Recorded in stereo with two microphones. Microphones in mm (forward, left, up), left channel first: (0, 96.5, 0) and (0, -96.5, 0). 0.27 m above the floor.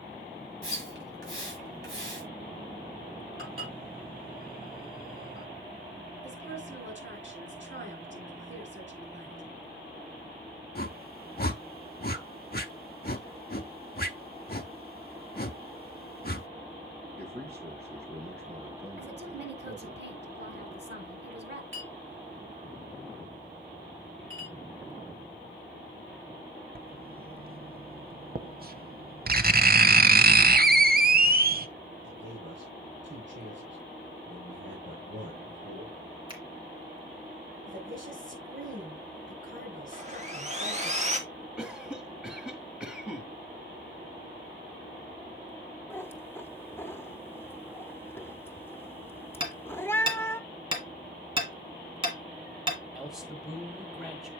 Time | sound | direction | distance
0.6 | a splash | 70° right (ahead or behind) | 5 m
3.4 | dishes clattering | 80° right | 5.5 m
6.2 | a woman speaking | 70° right (ahead or behind) | 3 m
10.8 | a whoosh | 50° left (ahead or behind) | 0.7 m
17.2 | a man speaking | 55° right (ahead or behind) | 3.5 m
19.0 | a woman speaking | 60° right (ahead or behind) | 2 m
21.7 | a clink | 75° right (ahead or behind) | 3.5 m
26.8 | writing | 50° right (ahead or behind) | 0.6 m
32.0 | a man speaking | 65° right (ahead or behind) | 3.5 m
36.3 | a finger snap | 25° right (ahead or behind) | 2 m
37.7 | a woman speaking | 70° right (ahead or behind) | 4 m
39.9 | sawing | 35° right (ahead or behind) | 1.6 m
41.6 | a cough | 5° right (ahead or behind) | 1.7 m
45.9 | a cat meowing | 10° left (ahead or behind) | 0.8 m
49.4 | hammering | 25° right (ahead or behind) | 1.6 m
53.0 | a man speaking | centre (ahead or behind) | 1.5 m